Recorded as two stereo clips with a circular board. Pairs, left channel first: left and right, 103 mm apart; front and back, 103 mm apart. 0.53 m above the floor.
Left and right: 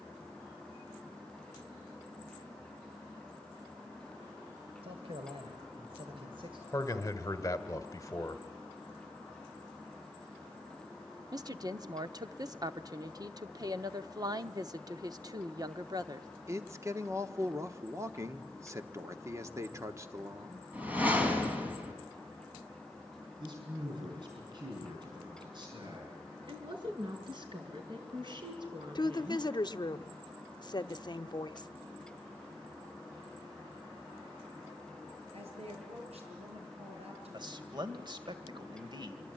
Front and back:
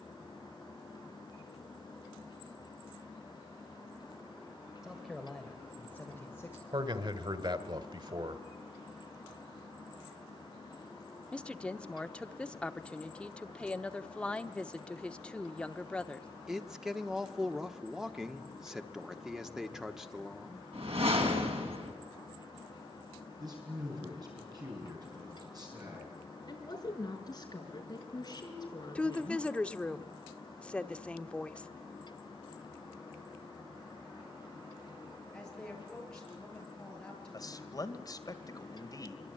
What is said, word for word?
South Carolina, seventeen sixty. Hargan had heard that bluff before. Mister Dinsmore took this opportunity to pay another flying visit to his two younger brothers. It's getting awful rough walking, said Dorothy as they trudged along. This maneuver is peculiar to the Russian stag. And was it not discovered that her sheets were... To the visitor's room, said the same voice. As they approached, the woman called out to... A splendid spectacle indeed.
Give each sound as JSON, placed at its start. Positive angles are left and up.
{"t": 4.8, "sound": "a man speaking", "azimuth_deg": -95, "distance_m": 3.0}
{"t": 6.7, "sound": "a man speaking", "azimuth_deg": 145, "distance_m": 2.0}
{"t": 11.3, "sound": "a woman speaking", "azimuth_deg": -75, "distance_m": 1.1}
{"t": 16.5, "sound": "a man speaking", "azimuth_deg": -100, "distance_m": 1.2}
{"t": 20.7, "sound": "a whoosh", "azimuth_deg": -165, "distance_m": 4.5}
{"t": 23.4, "sound": "a man speaking", "azimuth_deg": -130, "distance_m": 8.0}
{"t": 26.5, "sound": "a woman speaking", "azimuth_deg": -50, "distance_m": 6.0}
{"t": 28.9, "sound": "a woman speaking", "azimuth_deg": 75, "distance_m": 1.0}
{"t": 35.3, "sound": "a woman speaking", "azimuth_deg": -85, "distance_m": 8.0}
{"t": 37.3, "sound": "a man speaking", "azimuth_deg": -50, "distance_m": 2.5}